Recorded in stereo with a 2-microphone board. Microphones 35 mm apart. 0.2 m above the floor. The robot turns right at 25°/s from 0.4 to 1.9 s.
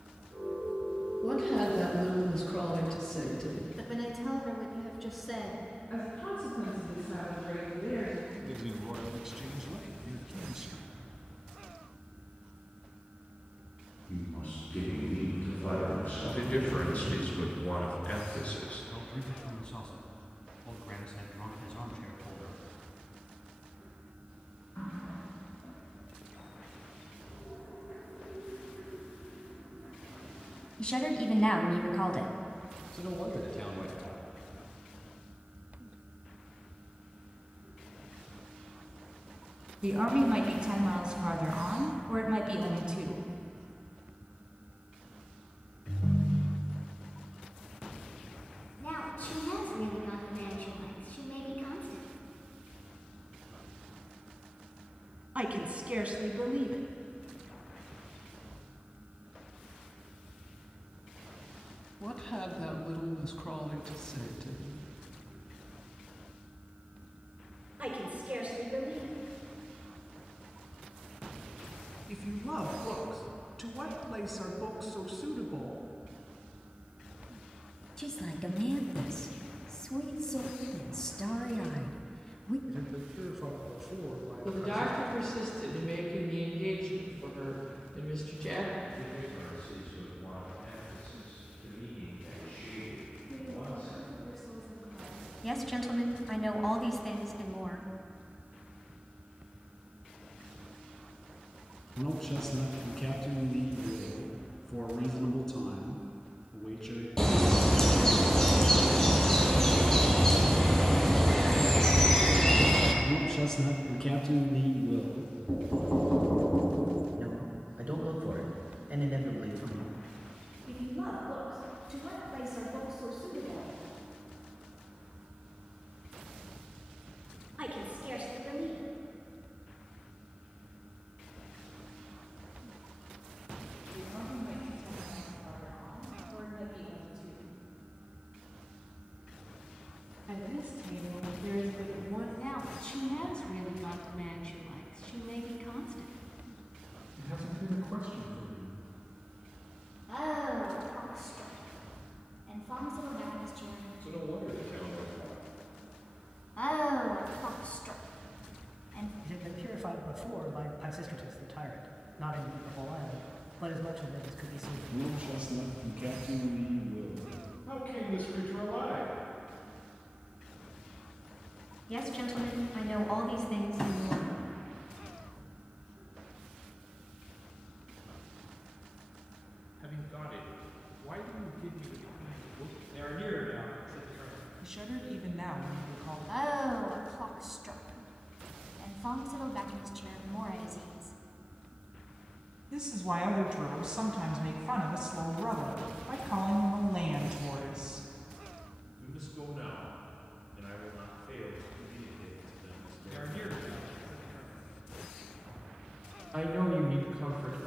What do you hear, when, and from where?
1.2 s a woman speaking: centre (ahead or behind), 4 m; by 3.7 s 20° left (ahead or behind), 4 m
3.8 s a woman speaking: 5° right (ahead or behind), 2 m
5.9 s a woman speaking: 50° left (ahead or behind), 3 m
8.3 s a man speaking: 15° right (ahead or behind), 1.2 m
14.1 s a man speaking: 65° left (ahead or behind), 4.5 m
16.2 s a man speaking: 45° left (ahead or behind), 3 m
18.9 s a man speaking: 30° left (ahead or behind), 1.4 m
24.8 s a running tap: 65° left (ahead or behind), 5 m
30.8 s a woman speaking: 30° left (ahead or behind), 1.2 m
32.9 s a man speaking: 20° left (ahead or behind), 1.5 m
39.8 s a woman speaking: 30° right (ahead or behind), 1.7 m
45.9 s a ringtone: 35° left (ahead or behind), 2.5 m
48.8 s a woman speaking: 55° left (ahead or behind), 2 m
55.4 s a woman speaking: 45° right (ahead or behind), 1.3 m
62.0 s a woman speaking: 20° left (ahead or behind), 1.1 m
67.8 s a woman speaking: 45° right (ahead or behind), 3.5 m
72.1 s a woman speaking: centre (ahead or behind), 1.9 m
78.0 s a woman speaking: 20° left (ahead or behind), 1.1 m
82.7 s a man speaking: 5° right (ahead or behind), 2 m
84.5 s a woman speaking: 20° left (ahead or behind), 3.5 m
88.9 s a man speaking: 70° left (ahead or behind), 4.5 m
93.3 s a woman speaking: 5° left (ahead or behind), 1.7 m
95.4 s a woman speaking: 5° left (ahead or behind), 1.2 m
102.0 s a man speaking: 10° left (ahead or behind), 1.9 m
107.2 s a bird: 15° left (ahead or behind), 1.4 m
113.0 s a man speaking: 20° left (ahead or behind), 2 m
115.5 s knocking: 30° left (ahead or behind), 1.3 m
117.2 s a man speaking: 50° right (ahead or behind), 3 m
120.7 s a woman speaking: 10° right (ahead or behind), 4.5 m
127.6 s a woman speaking: 50° right (ahead or behind), 3 m
133.9 s a woman speaking: 15° right (ahead or behind), 5 m
140.3 s a woman speaking: 45° right (ahead or behind), 2 m
142.4 s a woman speaking: 30° left (ahead or behind), 1.6 m
147.2 s a man speaking: 35° right (ahead or behind), 3.5 m
150.1 s a woman speaking: 5° left (ahead or behind), 4.5 m
154.0 s a man speaking: 55° left (ahead or behind), 4 m
156.6 s a woman speaking: 45° left (ahead or behind), 1.4 m
159.2 s a man speaking: 10° right (ahead or behind), 1.3 m
164.9 s a man speaking: 35° right (ahead or behind), 3.5 m
167.7 s a man speaking: 50° left (ahead or behind), 5 m
171.9 s a woman speaking: 25° left (ahead or behind), 1.9 m
173.8 s tapping: 20° left (ahead or behind), 1.2 m
179.8 s a man speaking: 15° left (ahead or behind), 3 m
182.9 s a man speaking: 10° left (ahead or behind), 4.5 m
184.6 s a woman speaking: 15° right (ahead or behind), 1.3 m
186.3 s a woman speaking: 10° right (ahead or behind), 1.2 m
192.7 s a woman speaking: 25° right (ahead or behind), 1.6 m
199.0 s a man speaking: 5° left (ahead or behind), 4.5 m
203.1 s a man speaking: 20° left (ahead or behind), 3 m
206.3 s a woman speaking: 25° right (ahead or behind), 4 m